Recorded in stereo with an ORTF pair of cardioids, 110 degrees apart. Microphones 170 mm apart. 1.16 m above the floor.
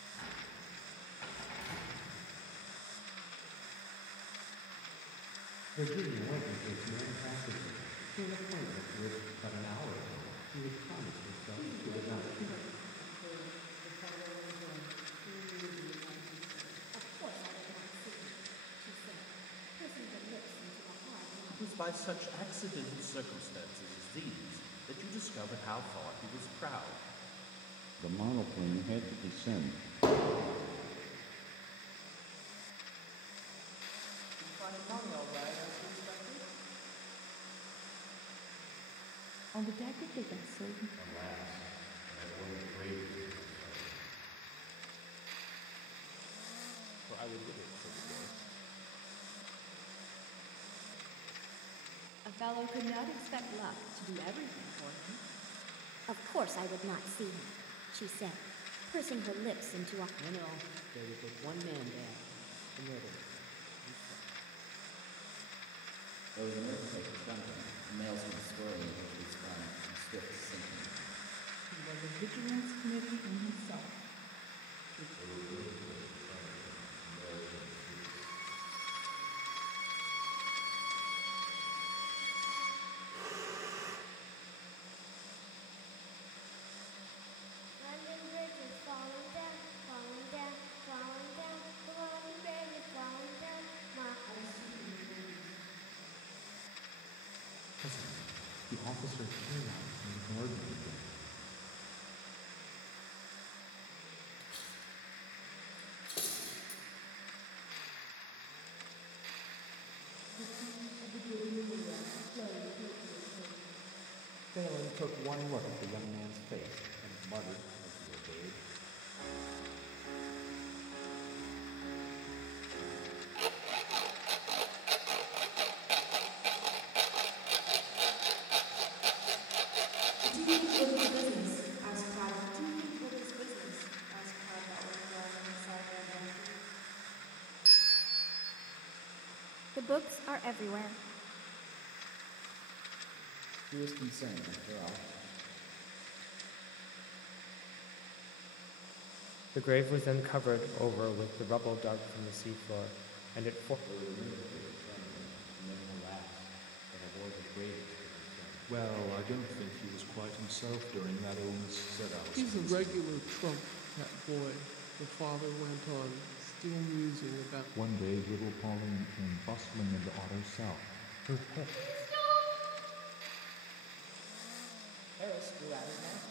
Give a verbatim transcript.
Virginia went with this man passively to an appointment which, but an hour ago, she had promised herself she would not keep. It was by such accidental circumstances as these that you discovered how far he was proud. The monoplane had to descend. Finding money all right, as you expected? On the deck of the vessel. Alas, that wasn't great. For I would give it, said the boy. A fellow could not expect luck to do everything for him. Of course I would not see him, she said, pursing her lips into a... I know, there was but one man there, the murderer. There was an earthquake in front of him, the maelstrom swirling over his spine and swift sinking. He was a vigilance committee in himself. There was an earthquake in front of him, the maelstrom swirling. London Bridge is falling down, falling down, falling down. The London Bridge is falling down. My Presently, the officer came out from the garden again. Phelan took one look at the young man's face and muttered as he obeyed. The books are everywhere. He was concerned, after all. The grave was then covered over with the rubble dug from the seafloor, and it formed. Well, I don't think he was quite himself during that illness, said Alice. He's a regular trump, that boy, the father went on, still musing about... One day, little Pauline came bustling into Otto's cell. Her head... Harris grew out his mouth.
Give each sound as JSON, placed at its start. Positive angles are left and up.
{"t": 0.1, "sound": "a cupboard door", "azimuth_deg": 15, "distance_m": 5.0}
{"t": 5.8, "sound": "a man speaking", "azimuth_deg": 45, "distance_m": 1.4}
{"t": 11.6, "sound": "a woman speaking", "azimuth_deg": 55, "distance_m": 1.7}
{"t": 16.9, "sound": "a woman speaking", "azimuth_deg": -55, "distance_m": 1.6}
{"t": 21.5, "sound": "a man speaking", "azimuth_deg": 15, "distance_m": 1.5}
{"t": 28.0, "sound": "a man speaking", "azimuth_deg": -45, "distance_m": 0.6}
{"t": 30.0, "sound": "hammering", "azimuth_deg": 30, "distance_m": 2.5}
{"t": 34.4, "sound": "a woman speaking", "azimuth_deg": -25, "distance_m": 2.5}
{"t": 39.5, "sound": "a woman speaking", "azimuth_deg": 0, "distance_m": 0.8}
{"t": 41.0, "sound": "a man speaking", "azimuth_deg": -5, "distance_m": 6.5}
{"t": 47.1, "sound": "a man speaking", "azimuth_deg": 40, "distance_m": 0.7}
{"t": 52.2, "sound": "a woman speaking", "azimuth_deg": -70, "distance_m": 1.0}
{"t": 56.1, "sound": "a woman speaking", "azimuth_deg": -35, "distance_m": 0.7}
{"t": 60.2, "sound": "a woman speaking", "azimuth_deg": -45, "distance_m": 1.0}
{"t": 66.4, "sound": "a man speaking", "azimuth_deg": -45, "distance_m": 1.8}
{"t": 71.7, "sound": "a woman speaking", "azimuth_deg": -40, "distance_m": 1.3}
{"t": 75.2, "sound": "a man speaking", "azimuth_deg": -10, "distance_m": 5.5}
{"t": 78.0, "sound": "a violin", "azimuth_deg": 15, "distance_m": 4.0}
{"t": 83.1, "sound": "breathing", "azimuth_deg": -20, "distance_m": 0.7}
{"t": 87.8, "sound": "singing", "azimuth_deg": -40, "distance_m": 1.0}
{"t": 94.3, "sound": "a woman speaking", "azimuth_deg": 20, "distance_m": 4.0}
{"t": 97.8, "sound": "a man speaking", "azimuth_deg": 35, "distance_m": 1.5}
{"t": 104.4, "sound": "cutlery clinking", "azimuth_deg": 35, "distance_m": 2.5}
{"t": 110.4, "sound": "a woman speaking", "azimuth_deg": 10, "distance_m": 2.0}
{"t": 114.5, "sound": "a man speaking", "azimuth_deg": -20, "distance_m": 1.1}
{"t": 119.2, "sound": "a piano", "azimuth_deg": -70, "distance_m": 0.9}
{"t": 123.3, "sound": "an alarm clock", "azimuth_deg": -40, "distance_m": 0.7}
{"t": 130.2, "sound": "a woman speaking", "azimuth_deg": -35, "distance_m": 3.5}
{"t": 132.4, "sound": "a woman speaking", "azimuth_deg": -35, "distance_m": 2.5}
{"t": 137.7, "sound": "a bell", "azimuth_deg": -35, "distance_m": 0.8}
{"t": 139.8, "sound": "a woman speaking", "azimuth_deg": -10, "distance_m": 0.5}
{"t": 143.7, "sound": "a man speaking", "azimuth_deg": -50, "distance_m": 1.0}
{"t": 149.6, "sound": "a man speaking", "azimuth_deg": 55, "distance_m": 0.5}
{"t": 153.9, "sound": "a man speaking", "azimuth_deg": 25, "distance_m": 1.9}
{"t": 155.9, "sound": "a man speaking", "azimuth_deg": 35, "distance_m": 1.0}
{"t": 158.7, "sound": "a man speaking", "azimuth_deg": -40, "distance_m": 1.0}
{"t": 162.4, "sound": "a woman speaking", "azimuth_deg": -55, "distance_m": 0.5}
{"t": 167.8, "sound": "a man speaking", "azimuth_deg": 40, "distance_m": 0.6}
{"t": 171.8, "sound": "crying", "azimuth_deg": -70, "distance_m": 1.5}
{"t": 175.2, "sound": "a man speaking", "azimuth_deg": -50, "distance_m": 1.5}